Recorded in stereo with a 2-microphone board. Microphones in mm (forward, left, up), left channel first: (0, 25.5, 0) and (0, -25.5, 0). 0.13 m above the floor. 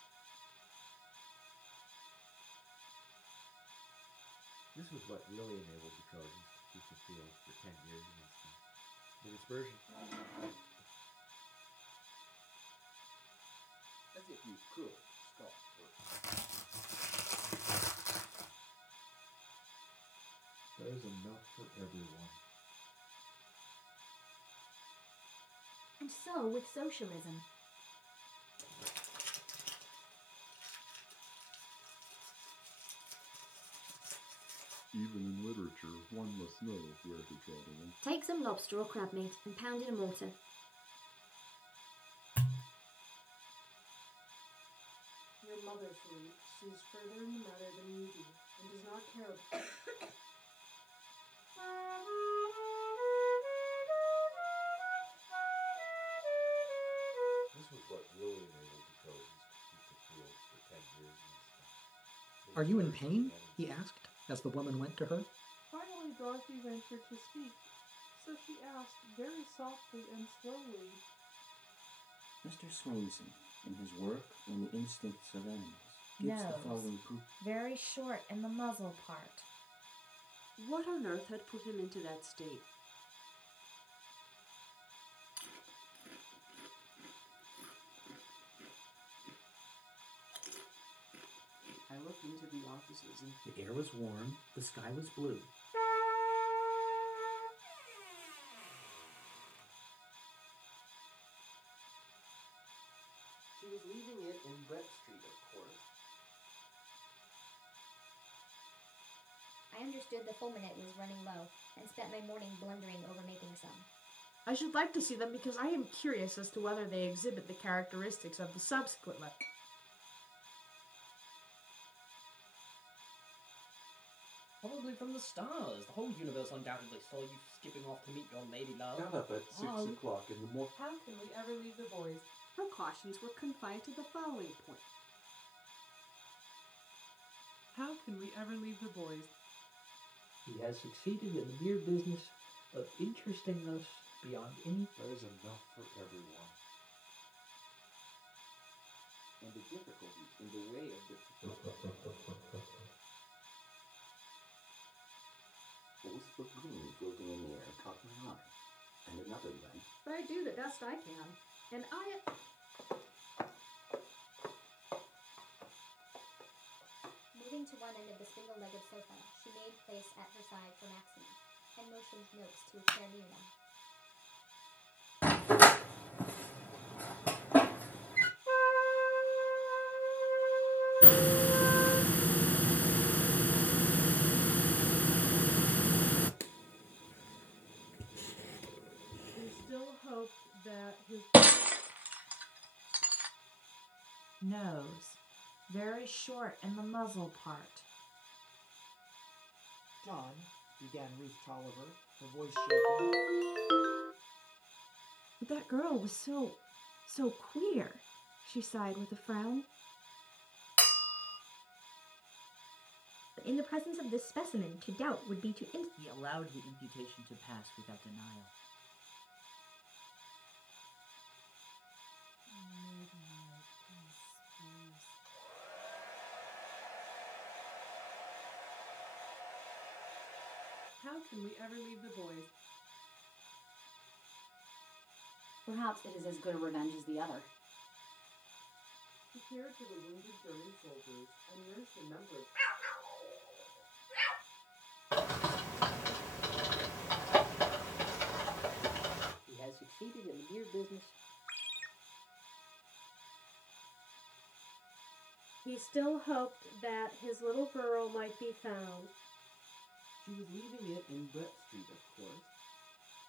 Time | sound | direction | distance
4.8 | a man speaking | 35° left (ahead or behind) | 1.6 m
9.9 | a drawer | 30° left (ahead or behind) | 3.5 m
14.1 | a man speaking | 30° left (ahead or behind) | 3.5 m
16.0 | a crack | 70° left (ahead or behind) | 1.7 m
20.8 | a man speaking | 30° left (ahead or behind) | 1.7 m
26.0 | a woman speaking | 25° left (ahead or behind) | 2.5 m
28.6 | crumpling | 40° left (ahead or behind) | 3.5 m
34.9 | a man speaking | 25° left (ahead or behind) | 1.3 m
38.0 | a woman speaking | 30° right (ahead or behind) | 1.4 m
42.4 | a pop | 35° left (ahead or behind) | 1.2 m
45.4 | a woman speaking | 35° left (ahead or behind) | 4 m
49.5 | a cough | 15° right (ahead or behind) | 1.1 m
51.6 | a flute | 25° left (ahead or behind) | 4.5 m
57.5 | a man speaking | 30° left (ahead or behind) | 5.5 m
62.5 | a man speaking | 10° left (ahead or behind) | 1.0 m
65.7 | a woman speaking | 35° left (ahead or behind) | 4 m
72.4 | a man speaking | 45° left (ahead or behind) | 2.5 m
76.2 | a woman speaking | 30° right (ahead or behind) | 1.8 m
80.6 | a woman speaking | centre (ahead or behind) | 1.4 m
85.4 | chewing | 25° right (ahead or behind) | 1.8 m
91.9 | a man speaking | 25° left (ahead or behind) | 5 m
93.5 | a man speaking | 35° right (ahead or behind) | 1.4 m
95.7 | a trumpet | 50° left (ahead or behind) | 0.6 m
97.6 | a squeak | 35° left (ahead or behind) | 5.5 m
103.6 | a man speaking | 30° left (ahead or behind) | 5 m
109.7 | a woman speaking | 45° left (ahead or behind) | 2.5 m
114.5 | a woman speaking | 25° left (ahead or behind) | 1.4 m
119.4 | a clink | 45° left (ahead or behind) | 1.9 m
124.6 | a man speaking | 25° left (ahead or behind) | 2 m
128.9 | a man speaking | 35° left (ahead or behind) | 5 m
130.8 | a woman speaking | 25° left (ahead or behind) | 5.5 m
132.6 | a woman speaking | centre (ahead or behind) | 1.3 m
137.7 | a woman speaking | centre (ahead or behind) | 1.2 m
140.5 | a man speaking | 45° left (ahead or behind) | 3.5 m
145.0 | a man speaking | 20° left (ahead or behind) | 3 m
149.4 | a man speaking | 25° left (ahead or behind) | 3 m
151.4 | laughter | 60° left (ahead or behind) | 3 m
156.0 | a man speaking | 40° left (ahead or behind) | 5.5 m
160.1 | a woman speaking | 20° left (ahead or behind) | 2 m
162.3 | footsteps | 35° left (ahead or behind) | 1.5 m
167.3 | a woman speaking | 60° left (ahead or behind) | 3 m
172.9 | a clap | 20° left (ahead or behind) | 0.9 m
175.2 | a dog barking | 35° left (ahead or behind) | 1.4 m
178.5 | a trumpet | 65° left (ahead or behind) | 1.4 m
181.0 | a hiss | 35° left (ahead or behind) | 0.9 m
186.4 | writing | 55° left (ahead or behind) | 1.1 m
189.4 | a woman speaking | 45° left (ahead or behind) | 2 m
191.3 | breaking glass | 35° right (ahead or behind) | 0.7 m
194.4 | a woman speaking | 20° left (ahead or behind) | 1.5 m
200.0 | a man speaking | 55° left (ahead or behind) | 3.5 m
202.6 | a ringtone | 5° right (ahead or behind) | 0.5 m
205.4 | a woman speaking | 15° left (ahead or behind) | 1.1 m
210.8 | a bell | 35° left (ahead or behind) | 0.7 m
213.4 | a woman speaking | 20° left (ahead or behind) | 1.3 m
216.0 | a man speaking | 30° left (ahead or behind) | 1.4 m
222.5 | whispering | 45° left (ahead or behind) | 3.5 m
225.2 | a hair dryer | 85° left | 3 m
231.0 | a woman speaking | 30° left (ahead or behind) | 2 m
235.7 | a woman speaking | 35° left (ahead or behind) | 3.5 m
239.3 | a woman speaking | 35° left (ahead or behind) | 4.5 m
242.6 | an explosion | 25° left (ahead or behind) | 1.1 m
245.1 | a bird | 55° left (ahead or behind) | 5 m
249.5 | a man speaking | 40° left (ahead or behind) | 2.5 m
251.5 | a ringtone | 35° left (ahead or behind) | 0.8 m
255.7 | a woman speaking | 40° left (ahead or behind) | 1.9 m
260.2 | a man speaking | 15° left (ahead or behind) | 4 m